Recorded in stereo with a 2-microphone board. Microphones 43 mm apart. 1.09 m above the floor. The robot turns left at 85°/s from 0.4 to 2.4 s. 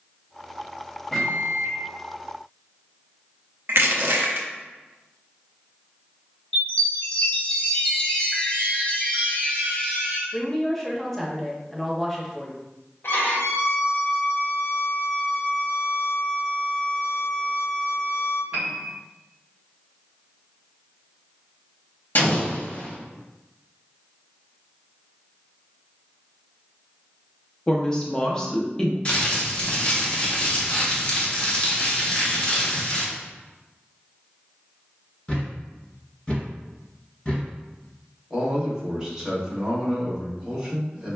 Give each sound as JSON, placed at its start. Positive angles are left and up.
{"t": 1.1, "sound": "a microwave", "azimuth_deg": 170, "distance_m": 0.9}
{"t": 3.7, "sound": "crushing", "side_deg": -60, "distance_m": 0.5}
{"t": 6.5, "sound": "a chime", "side_deg": 30, "distance_m": 1.5}
{"t": 10.3, "sound": "a woman speaking", "side_deg": 5, "distance_m": 0.6}
{"t": 13.0, "sound": "a violin", "side_deg": 60, "distance_m": 0.9}
{"t": 18.5, "sound": "a piano", "side_deg": -25, "distance_m": 1.2}
{"t": 22.1, "sound": "an explosion", "side_deg": 50, "distance_m": 1.0}
{"t": 27.7, "sound": "a woman speaking", "side_deg": 20, "distance_m": 0.6}
{"t": 29.1, "sound": "crumpling", "side_deg": 25, "distance_m": 0.8}
{"t": 35.3, "sound": "a thud", "side_deg": 25, "distance_m": 1.8}
{"t": 38.3, "sound": "a man speaking", "side_deg": -10, "distance_m": 1.3}